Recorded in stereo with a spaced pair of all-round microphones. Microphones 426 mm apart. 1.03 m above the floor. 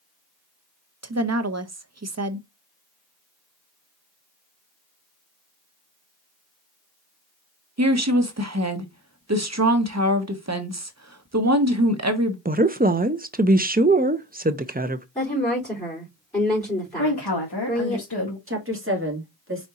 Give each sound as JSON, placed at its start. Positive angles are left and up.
{"t": 1.0, "sound": "a woman speaking", "side_deg": -40, "distance_m": 0.6}
{"t": 7.8, "sound": "a woman speaking", "side_deg": -40, "distance_m": 1.0}
{"t": 12.4, "sound": "a woman speaking", "side_deg": -20, "distance_m": 0.5}
{"t": 15.2, "sound": "a woman speaking", "side_deg": 10, "distance_m": 3.5}
{"t": 17.0, "sound": "a woman speaking", "side_deg": 65, "distance_m": 1.8}
{"t": 18.5, "sound": "a woman speaking", "side_deg": -30, "distance_m": 2.0}